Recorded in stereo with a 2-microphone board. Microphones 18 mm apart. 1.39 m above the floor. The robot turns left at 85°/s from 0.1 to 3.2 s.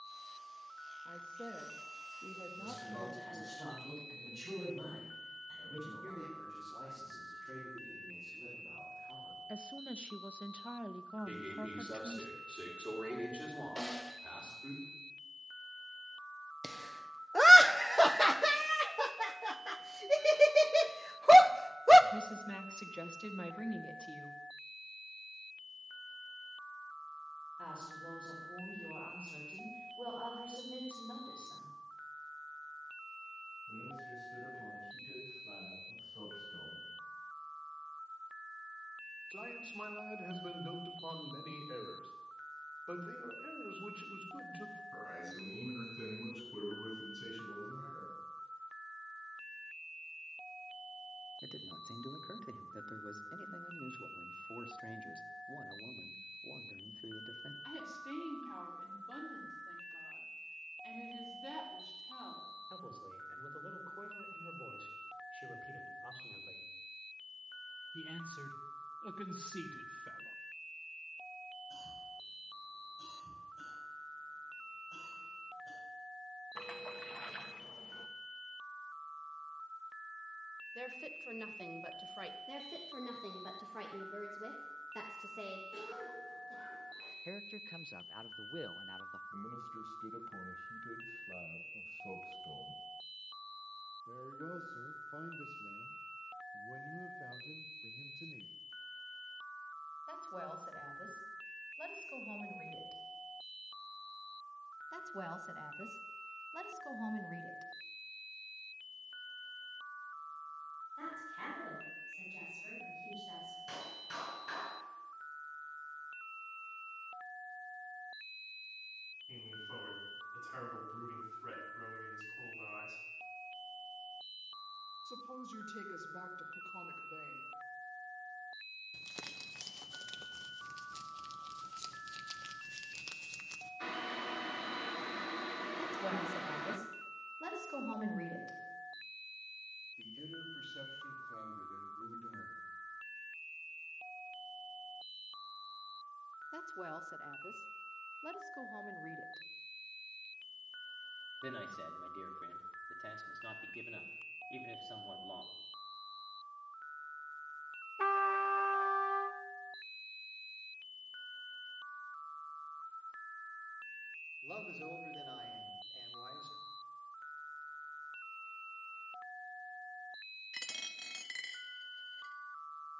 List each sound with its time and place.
1.1 s a woman speaking: 100° left, 1.4 m; by 3.6 s 85° right, 1.4 m
2.6 s a man speaking: 35° left, 9 m; by 6.3 s 20° right, 9 m
6.0 s a man speaking: 10° left (ahead or behind), 4 m
9.5 s a woman speaking: 75° right (ahead or behind), 0.8 m
11.3 s a man speaking: 70° right (ahead or behind), 4.5 m
13.8 s a snare drum: 45° left (ahead or behind), 1.3 m
16.6 s laughter: 15° right (ahead or behind), 1.0 m
22.1 s a woman speaking: 60° left (ahead or behind), 1.6 m
27.6 s a woman speaking: 65° right (ahead or behind), 4 m
33.7 s a man speaking: 15° right (ahead or behind), 8 m
39.3 s a man speaking: 85° right, 2.5 m
44.9 s a man speaking: 15° left (ahead or behind), 9.5 m
51.4 s a man speaking: 65° left (ahead or behind), 1.2 m
57.6 s a woman speaking: 15° left (ahead or behind), 4.5 m
62.7 s a man speaking: 85° right, 2.5 m
67.9 s a man speaking: 75° left (ahead or behind), 1.5 m
71.7 s a cough: 20° right (ahead or behind), 7 m
76.5 s a splash: 50° left (ahead or behind), 1.2 m
80.8 s a woman speaking: 50° right (ahead or behind), 1.2 m
82.5 s a woman speaking: 25° right (ahead or behind), 1.7 m
85.7 s a cough: 30° right (ahead or behind), 1.6 m
87.2 s a man speaking: 65° left (ahead or behind), 0.5 m
89.3 s a man speaking: 30° right (ahead or behind), 1.0 m
94.1 s a man speaking: 35° right (ahead or behind), 1.0 m
100.1 s a woman speaking: 65° left (ahead or behind), 2.5 m
104.9 s a woman speaking: 40° right (ahead or behind), 1.2 m
111.0 s a woman speaking: 15° left (ahead or behind), 7.5 m
113.7 s a clap: 20° left (ahead or behind), 8 m
119.3 s a man speaking: 5° left (ahead or behind), 10 m
125.0 s a woman speaking: 35° left (ahead or behind), 2 m
128.9 s crumpling: 5° right (ahead or behind), 0.8 m
133.8 s boiling: 25° right (ahead or behind), 0.9 m
135.8 s a woman speaking: 30° left (ahead or behind), 2.5 m
140.0 s a man speaking: 25° right (ahead or behind), 3.5 m
146.5 s a woman speaking: 35° right (ahead or behind), 0.8 m
151.4 s a man speaking: 75° left (ahead or behind), 1.4 m
158.0 s a trumpet: 35° right (ahead or behind), 0.7 m
164.4 s a man speaking: 50° left (ahead or behind), 2.5 m
170.5 s a dropped coin: 5° right (ahead or behind), 0.9 m